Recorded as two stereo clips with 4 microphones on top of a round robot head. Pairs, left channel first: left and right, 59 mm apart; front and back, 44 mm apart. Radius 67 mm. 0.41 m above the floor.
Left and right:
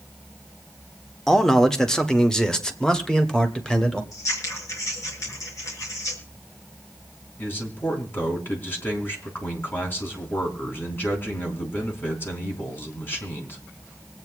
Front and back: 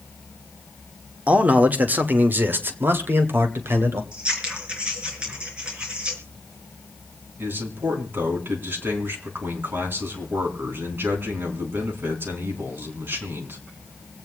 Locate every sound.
1.3 s a man speaking: 165° left, 1.2 m
4.1 s scissors: 110° left, 4 m
7.4 s a man speaking: 140° left, 4 m